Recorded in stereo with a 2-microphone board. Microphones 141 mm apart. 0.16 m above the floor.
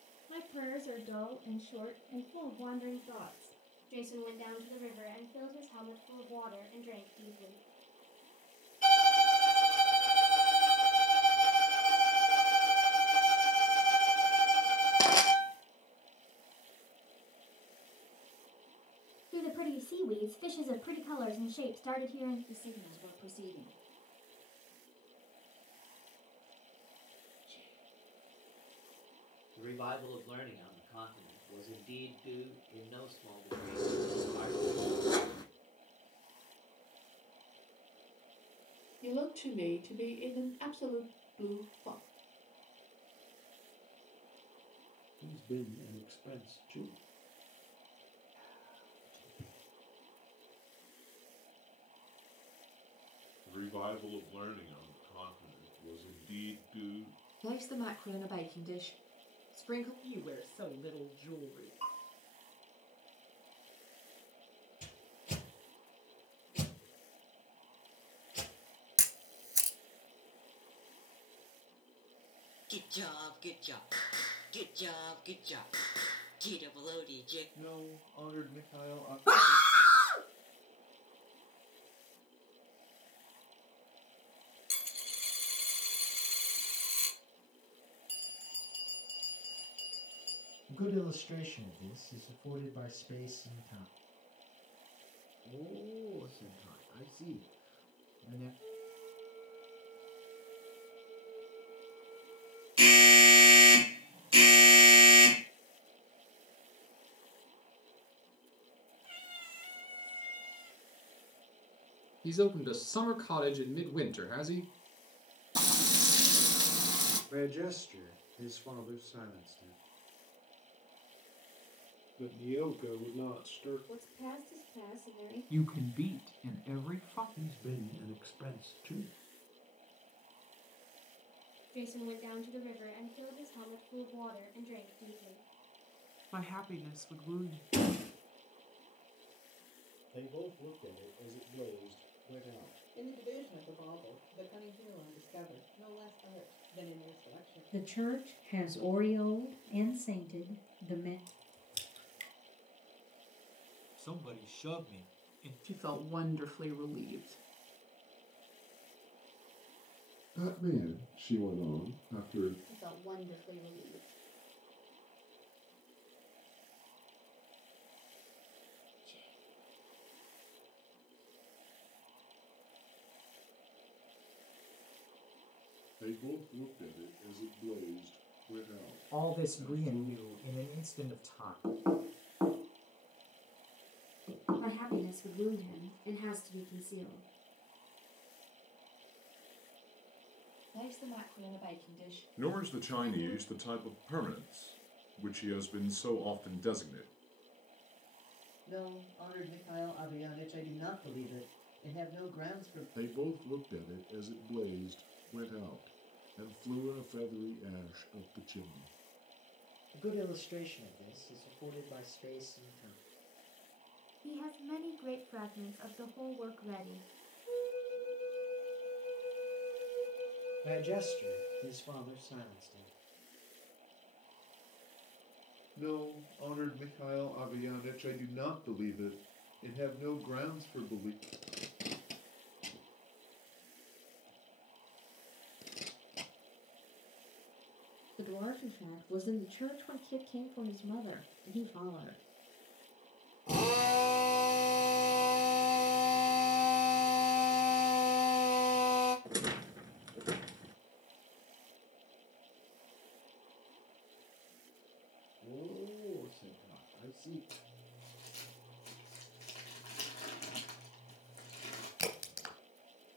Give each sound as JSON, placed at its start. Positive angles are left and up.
{"t": 0.3, "sound": "a woman speaking", "side_deg": 50, "distance_m": 1.8}
{"t": 3.9, "sound": "a woman speaking", "side_deg": 70, "distance_m": 4.0}
{"t": 8.8, "sound": "a violin", "side_deg": 65, "distance_m": 3.5}
{"t": 15.0, "sound": "crushing", "side_deg": 25, "distance_m": 1.1}
{"t": 19.3, "sound": "a woman speaking", "side_deg": 30, "distance_m": 1.5}
{"t": 22.5, "sound": "a woman speaking", "side_deg": 45, "distance_m": 3.5}
{"t": 27.4, "sound": "whispering", "side_deg": 50, "distance_m": 2.0}
{"t": 29.6, "sound": "a man speaking", "side_deg": 65, "distance_m": 4.0}
{"t": 33.5, "sound": "keys jangling", "side_deg": 30, "distance_m": 0.9}
{"t": 39.0, "sound": "a woman speaking", "side_deg": 55, "distance_m": 3.0}
{"t": 45.2, "sound": "a man speaking", "side_deg": 50, "distance_m": 3.0}
{"t": 48.4, "sound": "whispering", "side_deg": 70, "distance_m": 4.5}
{"t": 53.5, "sound": "a man speaking", "side_deg": 50, "distance_m": 1.7}
{"t": 57.4, "sound": "a woman speaking", "side_deg": 25, "distance_m": 2.0}
{"t": 60.0, "sound": "a woman speaking", "side_deg": 30, "distance_m": 1.8}
{"t": 61.8, "sound": "a bell", "side_deg": -45, "distance_m": 2.5}
{"t": 64.8, "sound": "a whoosh", "side_deg": 65, "distance_m": 3.5}
{"t": 69.0, "sound": "a camera shutter", "side_deg": -25, "distance_m": 0.7}
{"t": 72.7, "sound": "singing", "side_deg": 35, "distance_m": 0.7}
{"t": 77.5, "sound": "a man speaking", "side_deg": 70, "distance_m": 4.0}
{"t": 79.3, "sound": "a scream", "side_deg": 10, "distance_m": 1.1}
{"t": 84.7, "sound": "a dropped coin", "side_deg": 60, "distance_m": 0.6}
{"t": 88.1, "sound": "a bell", "side_deg": 45, "distance_m": 2.5}
{"t": 90.7, "sound": "a man speaking", "side_deg": 70, "distance_m": 4.5}
{"t": 95.5, "sound": "a man speaking", "side_deg": 10, "distance_m": 1.2}
{"t": 98.6, "sound": "a flute", "side_deg": -25, "distance_m": 1.7}
{"t": 102.8, "sound": "an alarm", "side_deg": -40, "distance_m": 2.5}
{"t": 109.0, "sound": "a cat meowing", "side_deg": -35, "distance_m": 1.9}
{"t": 112.2, "sound": "a man speaking", "side_deg": 30, "distance_m": 1.7}
{"t": 115.5, "sound": "frying", "side_deg": -30, "distance_m": 1.4}
{"t": 117.3, "sound": "a man speaking", "side_deg": -25, "distance_m": 2.5}
{"t": 122.2, "sound": "a man speaking", "side_deg": 60, "distance_m": 2.5}
{"t": 123.9, "sound": "a woman speaking", "side_deg": 55, "distance_m": 4.0}
{"t": 125.5, "sound": "a woman speaking", "side_deg": 10, "distance_m": 1.3}
{"t": 127.4, "sound": "a man speaking", "side_deg": 10, "distance_m": 1.6}
{"t": 131.7, "sound": "a woman speaking", "side_deg": 50, "distance_m": 3.0}
{"t": 136.3, "sound": "a woman speaking", "side_deg": 5, "distance_m": 1.1}
{"t": 137.7, "sound": "a door slam", "side_deg": 60, "distance_m": 2.5}
{"t": 140.1, "sound": "a man speaking", "side_deg": 50, "distance_m": 4.0}
{"t": 142.9, "sound": "a woman speaking", "side_deg": 45, "distance_m": 3.5}
{"t": 147.7, "sound": "a woman speaking", "side_deg": 65, "distance_m": 2.5}
{"t": 151.3, "sound": "a crack", "side_deg": -55, "distance_m": 1.5}
{"t": 154.0, "sound": "a man speaking", "side_deg": 5, "distance_m": 1.3}
{"t": 155.6, "sound": "a woman speaking", "side_deg": -20, "distance_m": 1.4}
{"t": 160.3, "sound": "a man speaking", "side_deg": 40, "distance_m": 2.5}
{"t": 162.7, "sound": "a woman speaking", "side_deg": 30, "distance_m": 2.5}
{"t": 169.0, "sound": "whispering", "side_deg": 60, "distance_m": 4.0}
{"t": 176.0, "sound": "a man speaking", "side_deg": 30, "distance_m": 2.0}
{"t": 179.1, "sound": "a man speaking", "side_deg": 20, "distance_m": 1.3}
{"t": 181.6, "sound": "knocking", "side_deg": -20, "distance_m": 1.0}
{"t": 184.6, "sound": "a woman speaking", "side_deg": 30, "distance_m": 3.0}
{"t": 190.7, "sound": "a woman speaking", "side_deg": 60, "distance_m": 4.0}
{"t": 192.4, "sound": "a man speaking", "side_deg": 20, "distance_m": 1.6}
{"t": 198.7, "sound": "a man speaking", "side_deg": 75, "distance_m": 4.0}
{"t": 202.9, "sound": "a man speaking", "side_deg": -30, "distance_m": 1.2}
{"t": 209.9, "sound": "a man speaking", "side_deg": 60, "distance_m": 3.5}
{"t": 214.2, "sound": "a woman speaking", "side_deg": -15, "distance_m": 1.7}
{"t": 217.5, "sound": "a flute", "side_deg": 75, "distance_m": 3.5}
{"t": 220.6, "sound": "a man speaking", "side_deg": 55, "distance_m": 3.0}
{"t": 225.8, "sound": "a man speaking", "side_deg": 65, "distance_m": 2.5}
{"t": 231.2, "sound": "tape being pulled", "side_deg": 70, "distance_m": 1.0}
{"t": 238.2, "sound": "a woman speaking", "side_deg": 45, "distance_m": 1.7}
{"t": 243.5, "sound": "a drill", "side_deg": 60, "distance_m": 4.0}
{"t": 249.2, "sound": "a rattle", "side_deg": -30, "distance_m": 0.7}
{"t": 255.4, "sound": "a man speaking", "side_deg": 60, "distance_m": 3.5}
{"t": 257.5, "sound": "crumpling", "side_deg": 50, "distance_m": 3.0}
{"t": 262.0, "sound": "a crack", "side_deg": -20, "distance_m": 2.5}